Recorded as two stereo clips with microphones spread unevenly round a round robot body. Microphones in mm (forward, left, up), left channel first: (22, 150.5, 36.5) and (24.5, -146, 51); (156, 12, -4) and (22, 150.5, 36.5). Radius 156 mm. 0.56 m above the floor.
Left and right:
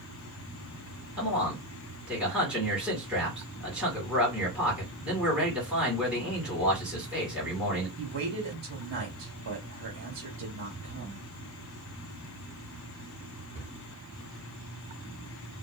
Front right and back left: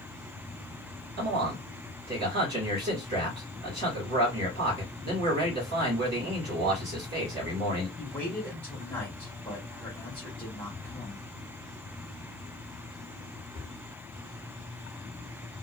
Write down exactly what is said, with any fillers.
Come along. Take a hunch on your cinch straps, a chunk of grub in your pocket, then we're ready to find where the angel washes his face every morning. He waited until night, but her answer did not come.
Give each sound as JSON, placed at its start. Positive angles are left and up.
{"t": 1.2, "sound": "a man speaking", "azimuth_deg": 180, "distance_m": 2.0}
{"t": 8.0, "sound": "a man speaking", "azimuth_deg": -125, "distance_m": 1.7}
{"t": 13.5, "sound": "a cupboard door", "azimuth_deg": -160, "distance_m": 1.6}